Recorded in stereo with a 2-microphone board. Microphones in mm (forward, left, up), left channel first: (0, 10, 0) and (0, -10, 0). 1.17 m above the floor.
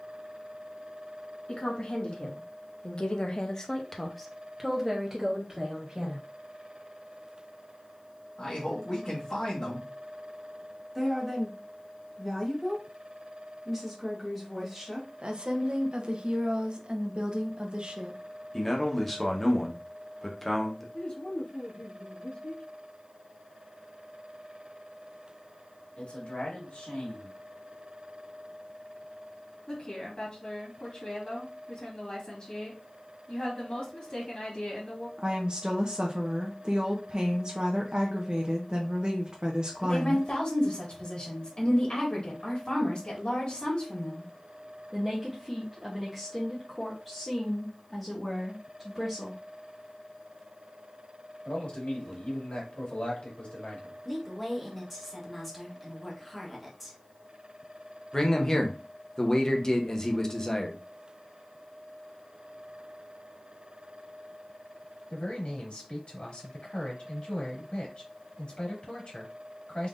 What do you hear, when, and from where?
1.5 s a woman speaking: 50° left (ahead or behind), 1.4 m; by 6.2 s 30° right (ahead or behind), 1.6 m
8.4 s a man speaking: 45° left (ahead or behind), 1.5 m
10.9 s a woman speaking: 5° right (ahead or behind), 1.4 m
15.2 s a woman speaking: 50° right (ahead or behind), 0.8 m
18.5 s a man speaking: 5° left (ahead or behind), 1.1 m
20.9 s a man speaking: 55° left (ahead or behind), 1.6 m
26.0 s a man speaking: 60° left (ahead or behind), 2.0 m
29.7 s a woman speaking: 40° left (ahead or behind), 2 m
35.2 s a woman speaking: 50° right (ahead or behind), 0.6 m
39.8 s a woman speaking: 45° left (ahead or behind), 2 m
44.9 s a woman speaking: 5° right (ahead or behind), 0.9 m
51.5 s a man speaking: 60° left (ahead or behind), 2.0 m
54.0 s a woman speaking: centre (ahead or behind), 1.2 m
58.1 s a man speaking: 25° left (ahead or behind), 0.8 m
65.1 s a man speaking: 50° left (ahead or behind), 2.5 m